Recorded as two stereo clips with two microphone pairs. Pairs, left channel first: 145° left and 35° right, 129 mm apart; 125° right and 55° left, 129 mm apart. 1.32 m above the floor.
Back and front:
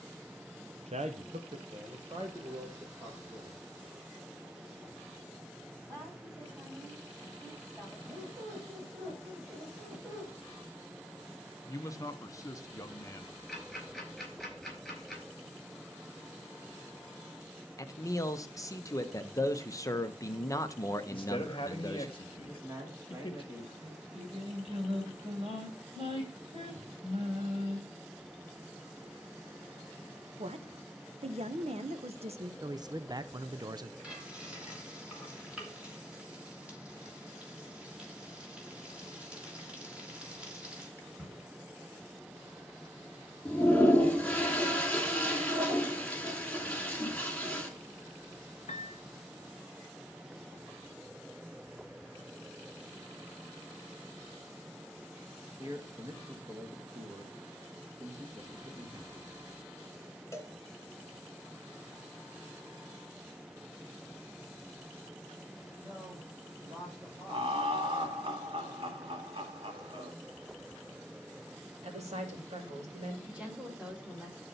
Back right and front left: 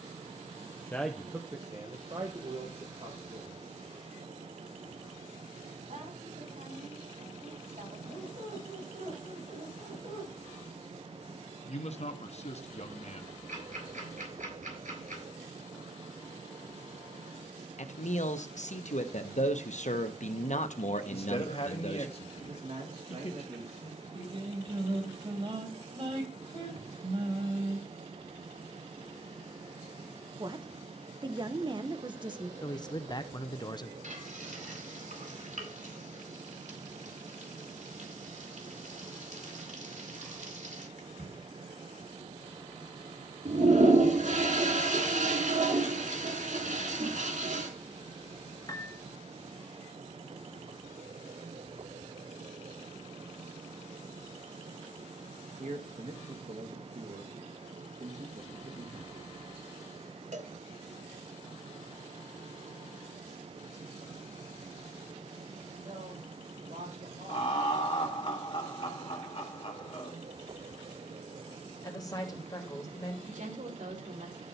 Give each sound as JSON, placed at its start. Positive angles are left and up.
{"t": 0.9, "sound": "a man speaking", "azimuth_deg": -50, "distance_m": 0.8}
{"t": 5.9, "sound": "a woman speaking", "azimuth_deg": 30, "distance_m": 9.0}
{"t": 8.1, "sound": "a squeak", "azimuth_deg": 50, "distance_m": 5.0}
{"t": 11.7, "sound": "a man speaking", "azimuth_deg": -150, "distance_m": 1.0}
{"t": 13.5, "sound": "ticking", "azimuth_deg": 55, "distance_m": 5.0}
{"t": 17.8, "sound": "a man speaking", "azimuth_deg": -150, "distance_m": 0.9}
{"t": 21.1, "sound": "a man speaking", "azimuth_deg": -165, "distance_m": 1.5}
{"t": 22.5, "sound": "a man speaking", "azimuth_deg": 35, "distance_m": 1.8}
{"t": 23.8, "sound": "singing", "azimuth_deg": 10, "distance_m": 3.5}
{"t": 30.4, "sound": "a woman speaking", "azimuth_deg": 5, "distance_m": 1.0}
{"t": 32.6, "sound": "a man speaking", "azimuth_deg": -80, "distance_m": 0.6}
{"t": 34.0, "sound": "frying", "azimuth_deg": 45, "distance_m": 3.0}
{"t": 41.0, "sound": "a splash", "azimuth_deg": 40, "distance_m": 5.5}
{"t": 43.5, "sound": "a toilet flushing", "azimuth_deg": 65, "distance_m": 2.5}
{"t": 47.0, "sound": "a whoosh", "azimuth_deg": 25, "distance_m": 6.0}
{"t": 48.7, "sound": "a piano", "azimuth_deg": 170, "distance_m": 0.7}
{"t": 55.6, "sound": "a man speaking", "azimuth_deg": 30, "distance_m": 1.7}
{"t": 60.3, "sound": "a cowbell", "azimuth_deg": 80, "distance_m": 1.2}
{"t": 65.8, "sound": "a man speaking", "azimuth_deg": 25, "distance_m": 7.0}
{"t": 67.3, "sound": "laughter", "azimuth_deg": -80, "distance_m": 2.5}
{"t": 71.8, "sound": "a woman speaking", "azimuth_deg": -65, "distance_m": 2.5}
{"t": 73.3, "sound": "a woman speaking", "azimuth_deg": 45, "distance_m": 2.5}